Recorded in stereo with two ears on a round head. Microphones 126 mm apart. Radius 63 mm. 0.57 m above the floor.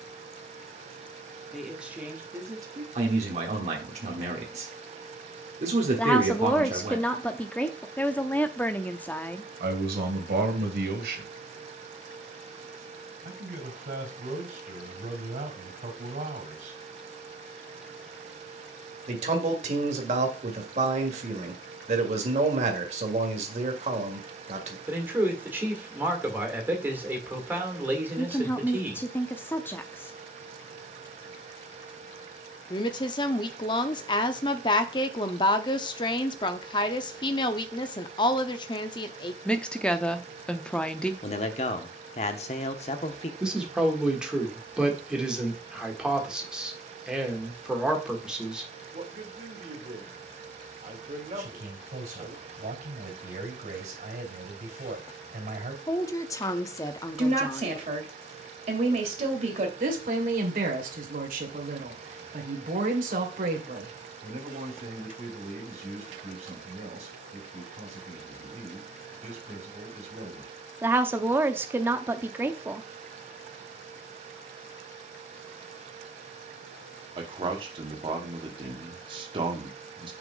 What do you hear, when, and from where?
1.5 s a woman speaking: centre (ahead or behind), 1.2 m; by 2.9 s 30° right (ahead or behind), 1.4 m
3.0 s a man speaking: 50° right (ahead or behind), 1.3 m
6.0 s a woman speaking: 10° left (ahead or behind), 0.7 m
8.0 s a woman speaking: 10° left (ahead or behind), 0.6 m
9.6 s a man speaking: 75° right (ahead or behind), 2.5 m
13.2 s a man speaking: 65° right (ahead or behind), 3.5 m
19.1 s a man speaking: 50° right (ahead or behind), 1.8 m
24.9 s a man speaking: 15° right (ahead or behind), 2 m
28.2 s a woman speaking: 15° left (ahead or behind), 0.6 m
32.7 s a woman speaking: 35° left (ahead or behind), 0.7 m
39.5 s a woman speaking: 5° left (ahead or behind), 0.6 m
41.2 s a man speaking: 50° left (ahead or behind), 1.0 m
43.4 s a man speaking: 5° right (ahead or behind), 1.7 m
48.9 s a man speaking: 50° right (ahead or behind), 2 m
51.4 s a man speaking: 65° right (ahead or behind), 3.5 m
55.9 s a woman speaking: 25° left (ahead or behind), 0.6 m
57.2 s a woman speaking: 50° right (ahead or behind), 2 m
59.8 s a woman speaking: 65° right (ahead or behind), 2 m
64.2 s a man speaking: 65° right (ahead or behind), 3.5 m
70.8 s a woman speaking: 15° right (ahead or behind), 0.6 m
77.2 s a man speaking: 35° right (ahead or behind), 1.5 m